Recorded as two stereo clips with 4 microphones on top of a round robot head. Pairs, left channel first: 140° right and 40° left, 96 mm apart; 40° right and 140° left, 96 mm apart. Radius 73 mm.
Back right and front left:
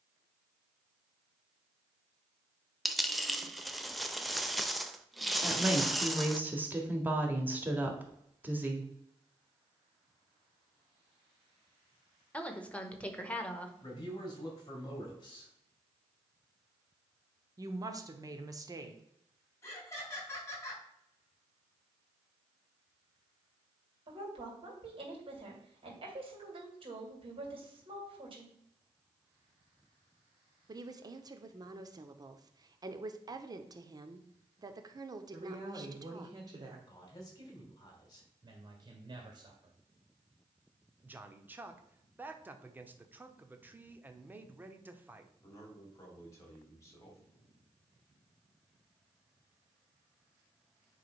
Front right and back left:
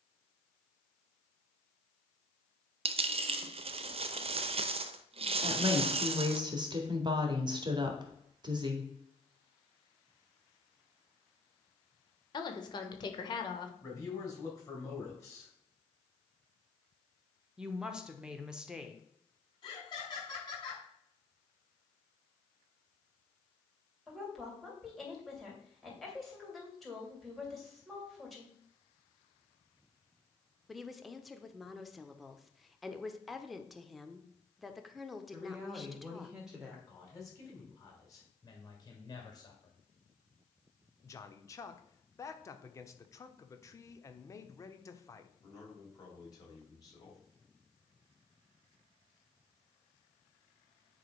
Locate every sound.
2.9 s a dropped coin: 130° left, 0.5 m
5.4 s a woman speaking: 110° left, 1.5 m
12.3 s a woman speaking: 65° right, 1.3 m
13.8 s a man speaking: 95° right, 3.5 m
17.6 s a woman speaking: 60° left, 1.2 m
19.6 s laughter: 80° right, 4 m
24.1 s a woman speaking: 50° left, 3 m
30.7 s a woman speaking: 50° left, 0.9 m
35.3 s a woman speaking: 60° left, 1.5 m
36.9 s a man speaking: 95° right, 3 m
38.4 s a man speaking: 5° left, 2 m
41.0 s a man speaking: 15° right, 1.0 m
45.4 s a man speaking: 85° right, 3 m